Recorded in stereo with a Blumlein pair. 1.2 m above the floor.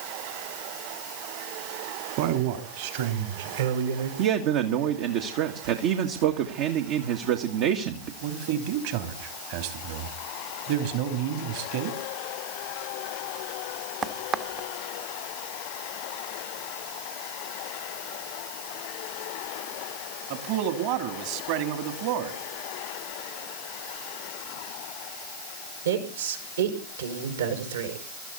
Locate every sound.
2.2 s a man speaking: 45° right, 3 m; by 4.1 s 65° right, 5 m
4.2 s a man speaking: 45° right, 1.6 m
8.2 s a man speaking: 45° right, 3 m
14.0 s a crack: 30° right, 1.4 m
20.3 s a man speaking: 45° right, 3 m
25.9 s a woman speaking: 65° right, 5.5 m